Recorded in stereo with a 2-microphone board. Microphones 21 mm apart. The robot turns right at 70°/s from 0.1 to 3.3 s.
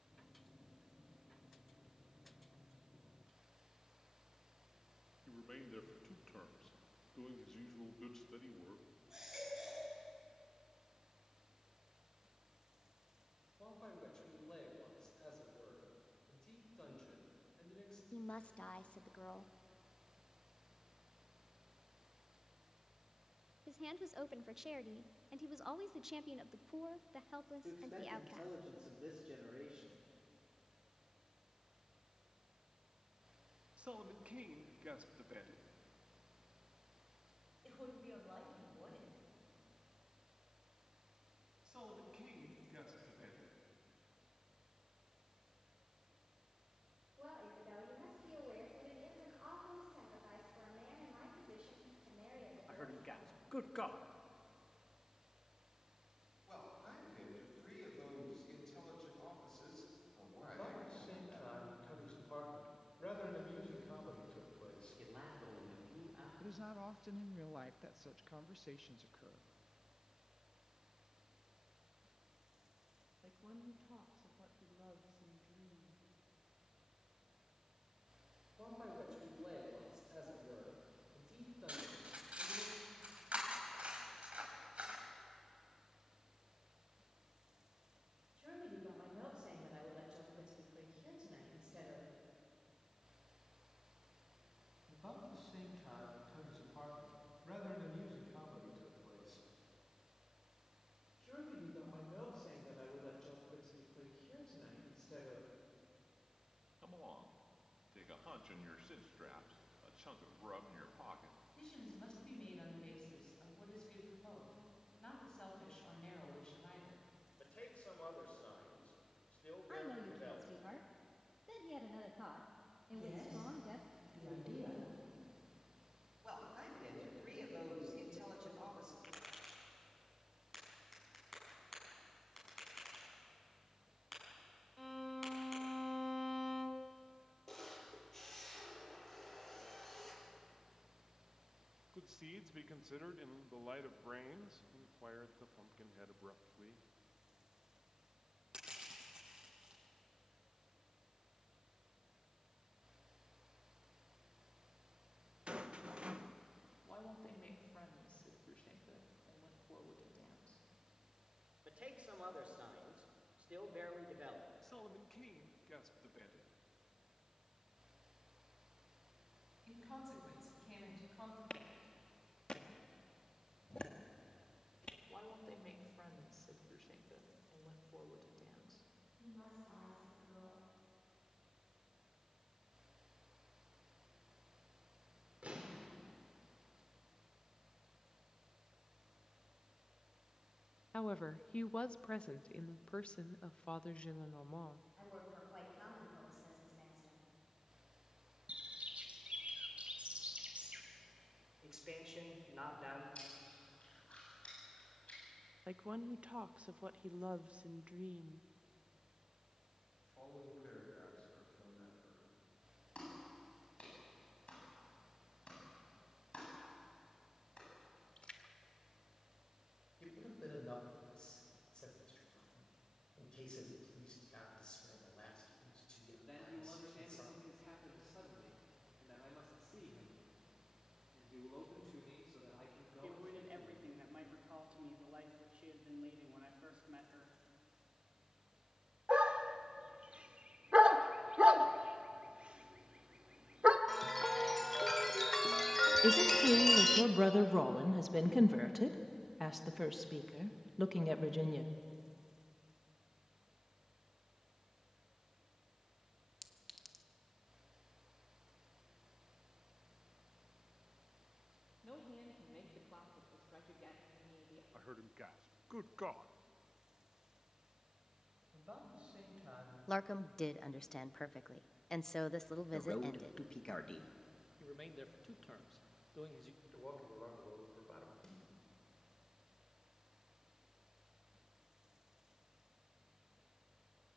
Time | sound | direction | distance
5.3 | a man speaking | 20° left (ahead or behind) | 2 m
9.1 | a baby crying | 20° right (ahead or behind) | 9 m
13.6 | a man speaking | 35° left (ahead or behind) | 6 m
18.1 | a woman speaking | 80° left | 1.1 m
23.7 | a woman speaking | 15° right (ahead or behind) | 0.7 m
27.6 | a man speaking | 40° right (ahead or behind) | 2.5 m
33.8 | a man speaking | 85° right | 1.9 m
37.6 | a woman speaking | 5° right (ahead or behind) | 6.5 m
41.6 | a man speaking | 35° right (ahead or behind) | 8 m
47.2 | a woman speaking | 55° right (ahead or behind) | 4.5 m
52.7 | a man speaking | 15° left (ahead or behind) | 1.7 m
56.5 | a man speaking | 20° left (ahead or behind) | 8 m
60.4 | a man speaking | 50° left (ahead or behind) | 6 m
65.0 | a man speaking | 55° right (ahead or behind) | 4 m
66.4 | a woman speaking | 10° right (ahead or behind) | 0.6 m
73.2 | a woman speaking | 25° right (ahead or behind) | 1.7 m
78.6 | a man speaking | 30° right (ahead or behind) | 4.5 m
81.7 | cutlery clinking | 65° right (ahead or behind) | 5 m
88.4 | a woman speaking | 40° right (ahead or behind) | 5.5 m
94.9 | a man speaking | 5° left (ahead or behind) | 7 m
101.2 | a woman speaking | 30° left (ahead or behind) | 4 m
106.8 | a man speaking | 35° right (ahead or behind) | 2 m
111.6 | a woman speaking | 35° left (ahead or behind) | 7 m
117.4 | a man speaking | 85° left | 5.5 m
119.7 | a woman speaking | 10° right (ahead or behind) | 1.7 m
122.9 | a woman speaking | 35° right (ahead or behind) | 7.5 m
126.2 | a man speaking | 30° right (ahead or behind) | 9 m
129.0 | tapping | 10° left (ahead or behind) | 6 m
134.8 | a violin | 5° left (ahead or behind) | 1.5 m
137.5 | a camera shutter | 20° left (ahead or behind) | 6.5 m
141.9 | a man speaking | 25° right (ahead or behind) | 1.1 m
148.5 | crushing | 35° right (ahead or behind) | 7 m
155.5 | a rattle | 65° right (ahead or behind) | 1.2 m
156.8 | a woman speaking | 85° left | 2.5 m
161.7 | a man speaking | 75° right (ahead or behind) | 3.5 m
164.6 | a man speaking | 20° left (ahead or behind) | 1.8 m
169.7 | a woman speaking | centre (ahead or behind) | 6.5 m
171.5 | a clap | 50° left (ahead or behind) | 1.6 m
175.1 | a woman speaking | 15° left (ahead or behind) | 3.5 m
179.2 | a woman speaking | 20° left (ahead or behind) | 9.5 m
185.4 | an explosion | 80° right | 5 m
190.9 | a woman speaking | 55° left (ahead or behind) | 0.6 m
195.0 | a woman speaking | 5° right (ahead or behind) | 9 m
198.5 | a bird | 80° right | 3 m
201.6 | a man speaking | 25° right (ahead or behind) | 5 m
203.2 | chewing | 85° left | 9.5 m
205.7 | a woman speaking | 80° right | 0.9 m
210.0 | a man speaking | 70° left (ahead or behind) | 8.5 m
212.9 | a clap | 55° left (ahead or behind) | 8.5 m
218.2 | a splash | 55° left (ahead or behind) | 1.8 m
220.0 | a man speaking | 50° left (ahead or behind) | 4.5 m
226.2 | a man speaking | 15° left (ahead or behind) | 3.5 m
233.0 | a man speaking | 60° right (ahead or behind) | 4 m
239.1 | a dog barking | 65° right (ahead or behind) | 1.3 m
243.9 | a chime | 10° left (ahead or behind) | 0.9 m
246.0 | a woman speaking | 10° right (ahead or behind) | 1.2 m
256.4 | a clink | 10° left (ahead or behind) | 1.1 m
261.8 | a woman speaking | 35° left (ahead or behind) | 2.5 m
264.7 | a man speaking | 25° right (ahead or behind) | 0.6 m
268.5 | a man speaking | 60° right (ahead or behind) | 6 m
269.9 | a woman speaking | 25° left (ahead or behind) | 0.6 m
272.7 | a man speaking | 35° left (ahead or behind) | 1.4 m
274.6 | a man speaking | 10° left (ahead or behind) | 1.7 m
276.6 | a man speaking | 25° left (ahead or behind) | 3.5 m
278.2 | a snare drum | 25° left (ahead or behind) | 4.5 m